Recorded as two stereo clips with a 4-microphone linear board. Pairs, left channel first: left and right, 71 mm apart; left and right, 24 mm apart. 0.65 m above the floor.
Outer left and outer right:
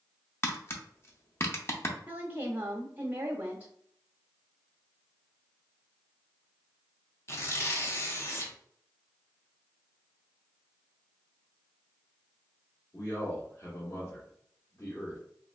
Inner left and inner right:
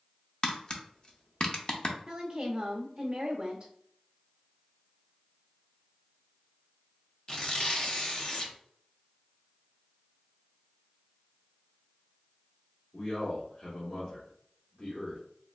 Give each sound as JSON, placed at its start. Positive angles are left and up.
{"t": 0.4, "sound": "tapping", "side_deg": 35, "distance_m": 0.6}
{"t": 2.1, "sound": "a woman speaking", "side_deg": -25, "distance_m": 0.7}
{"t": 7.3, "sound": "tearing paper", "side_deg": 40, "distance_m": 0.5}
{"t": 12.9, "sound": "a man speaking", "side_deg": 35, "distance_m": 1.6}